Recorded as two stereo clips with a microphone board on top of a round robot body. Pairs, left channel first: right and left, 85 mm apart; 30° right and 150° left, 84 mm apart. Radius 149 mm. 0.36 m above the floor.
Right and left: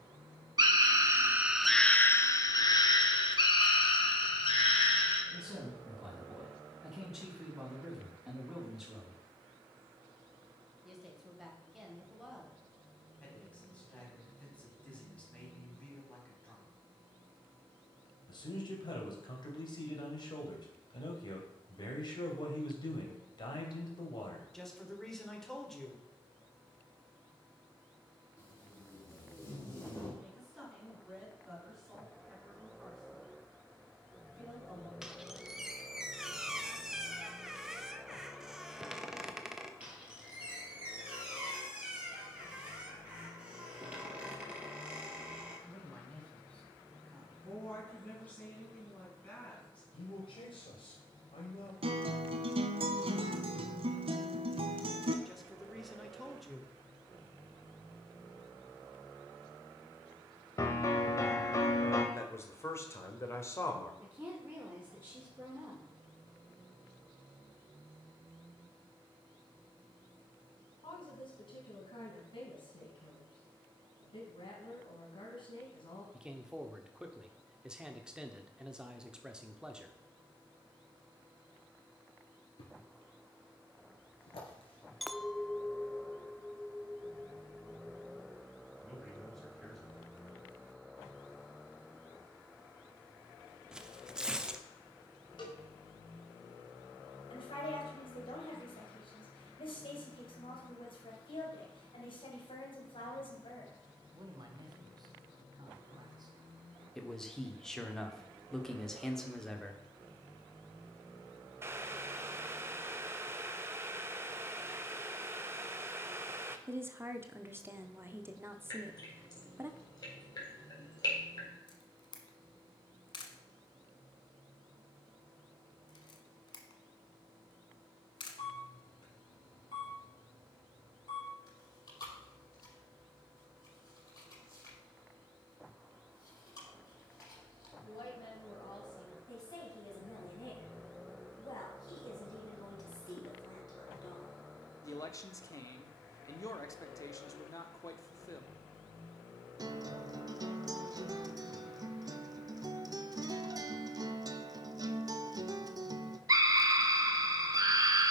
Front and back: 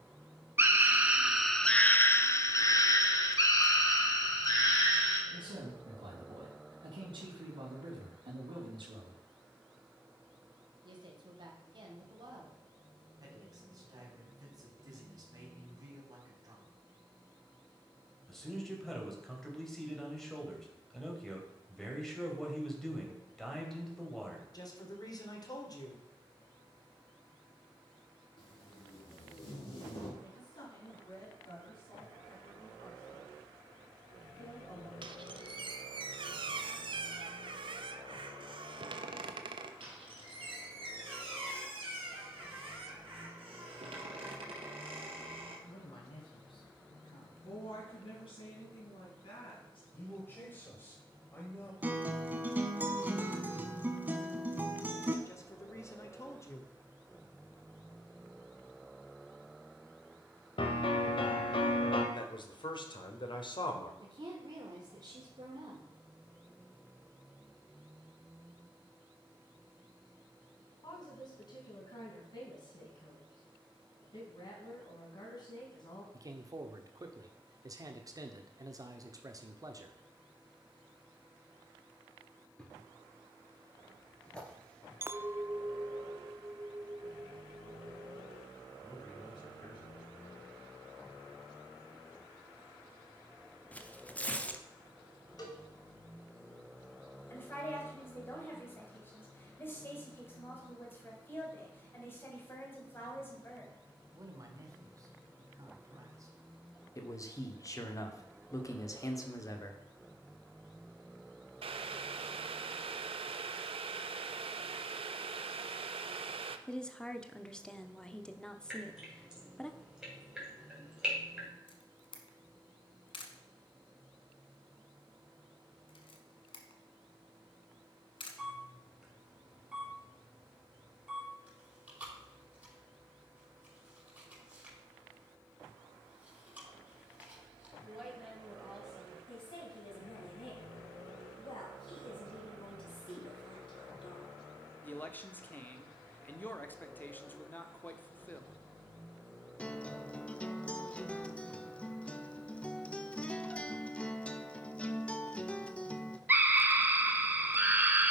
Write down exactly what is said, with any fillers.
Listen, replied the boy. I came chiefly by the river and the wilderness road. This takes me back again to the world. Headaches and staggering fits of dizziness made me reel like a drum. As soon as Geppetto was comfortably seated on his shoulders, Pinocchio, very sure of what he was doing, dived into the water. Just for the reason I told you. Make a stuffing of bread, butter, salt, pepper, and parsley. Fill it over. Oh, I could never say anything like that. You will chase us. I know. Just for the reason I told you. That was the first time that I saw her. I can't realize that she's grown up. Hogs of this particular kind are famous snake hunters. Big rattler or a garter snake is all. He came forward quickly, his hand extended and his eyes expressing pleasure. And Friday afternoons they don't have recitations. Miss Stacy takes them all to the woods for a field day, and they study ferns and flowers and birds. One of my nephews. Oh, class. It was he, sure enough, looking as handsome as ever. It is hard to understand why he did not see it, but I... The white men were also... They say he is a millionaire. Well, he isn't even going to see the plant of a dog. The elections came, and your expectations were not quite fulfilled.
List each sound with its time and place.
0.6 s a scream: 95° left, 1.3 m; by 5.2 s 75° right, 3.5 m
5.3 s a man speaking: 175° left, 3.5 m
10.8 s a woman speaking: 175° left, 3 m
13.2 s a man speaking: 165° right, 4 m
18.3 s a man speaking: 115° right, 3 m
24.5 s a man speaking: 5° right, 2 m
28.4 s tape being pulled: 35° right, 6.5 m
30.2 s a woman speaking: straight ahead, 5 m
35.0 s a squeak: 175° left, 0.7 m
39.8 s a squeak: 165° left, 3 m
45.7 s a man speaking: 15° right, 3 m
47.4 s a woman speaking: 15° right, 5 m
49.9 s a man speaking: 95° right, 2.0 m
51.8 s a guitar: 80° left, 0.7 m
55.2 s a man speaking: straight ahead, 1.2 m
60.6 s a piano: 40° right, 1.3 m
62.1 s a man speaking: 35° right, 1.8 m
64.0 s a woman speaking: 150° left, 2.0 m
70.8 s a woman speaking: 65° right, 3.5 m
76.1 s a man speaking: 165° left, 1.1 m
82.6 s a thud: 110° right, 3 m
85.0 s a clink: straight behind, 0.5 m
88.8 s a man speaking: straight ahead, 4 m
93.7 s tearing paper: 20° left, 1.1 m
95.4 s a cowbell: 70° right, 2 m
97.3 s a woman speaking: 95° right, 4 m
104.1 s a man speaking: 110° left, 2 m
107.0 s a man speaking: 10° right, 1.7 m
111.6 s boiling: 155° left, 0.5 m
116.7 s a woman speaking: 45° left, 1.1 m
118.7 s dripping: 130° right, 3.5 m
121.7 s a camera shutter: 55° right, 1.0 m
128.4 s a camera shutter: 130° right, 3 m
131.5 s chewing: 135° right, 5 m
137.8 s a woman speaking: 125° right, 3.5 m
139.3 s a woman speaking: 50° right, 4 m
144.8 s a man speaking: 85° right, 1.3 m
149.6 s a guitar: 45° left, 0.6 m
156.3 s a scream: 95° left, 1.5 m